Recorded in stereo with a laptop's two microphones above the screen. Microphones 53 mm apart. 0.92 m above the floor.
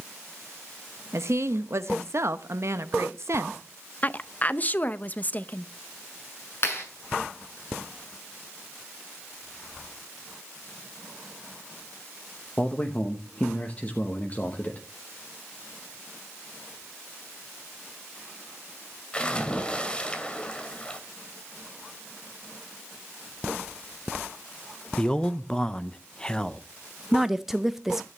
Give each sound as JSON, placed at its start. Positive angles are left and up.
{"t": 1.1, "sound": "a woman speaking", "side_deg": -60, "distance_m": 1.0}
{"t": 4.0, "sound": "a woman speaking", "side_deg": 30, "distance_m": 0.5}
{"t": 6.6, "sound": "a clap", "side_deg": 50, "distance_m": 7.0}
{"t": 12.6, "sound": "a man speaking", "side_deg": 30, "distance_m": 0.9}
{"t": 19.1, "sound": "a splash", "side_deg": 20, "distance_m": 2.5}
{"t": 25.0, "sound": "a man speaking", "side_deg": 15, "distance_m": 0.5}
{"t": 27.1, "sound": "a woman speaking", "side_deg": -5, "distance_m": 0.6}